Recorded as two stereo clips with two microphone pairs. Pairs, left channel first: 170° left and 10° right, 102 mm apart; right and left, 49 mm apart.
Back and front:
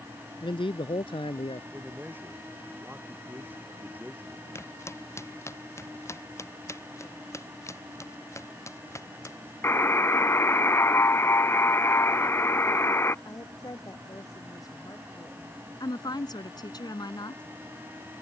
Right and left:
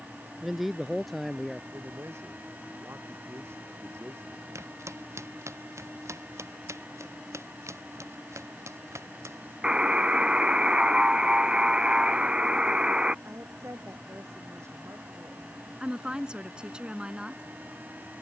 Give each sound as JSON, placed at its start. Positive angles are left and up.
{"t": 0.4, "sound": "a man speaking", "azimuth_deg": 170}
{"t": 1.7, "sound": "a man speaking", "azimuth_deg": 60}
{"t": 4.5, "sound": "footsteps", "azimuth_deg": 105}
{"t": 9.6, "sound": "a buzzer", "azimuth_deg": 130}
{"t": 13.2, "sound": "a woman speaking", "azimuth_deg": 115}
{"t": 15.8, "sound": "a woman speaking", "azimuth_deg": 150}